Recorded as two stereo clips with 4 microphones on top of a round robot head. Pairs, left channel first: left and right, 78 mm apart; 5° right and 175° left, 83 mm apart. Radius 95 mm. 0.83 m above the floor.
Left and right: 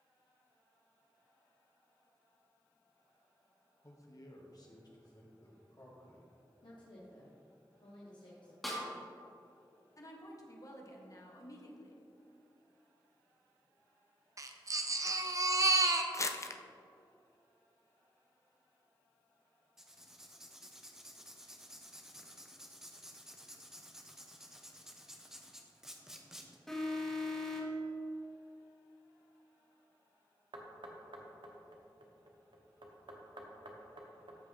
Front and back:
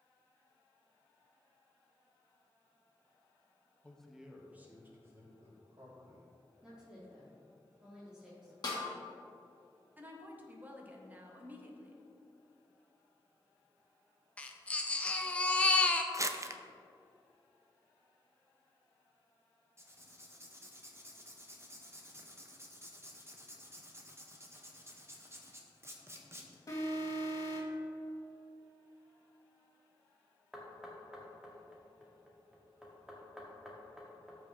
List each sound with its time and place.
3.8 s a man speaking: 60° left, 1.0 m; by 6.3 s 125° left, 3.5 m
6.6 s a woman speaking: 95° left, 1.4 m
8.6 s a snare drum: straight ahead, 1.9 m
10.0 s a woman speaking: 110° left, 1.5 m
14.4 s a baby crying: 75° right, 0.6 m
16.1 s crumpling: 130° left, 0.6 m
19.8 s writing: 170° right, 1.1 m
26.7 s an alarm: 5° left, 1.9 m
30.5 s knocking: 100° right, 0.9 m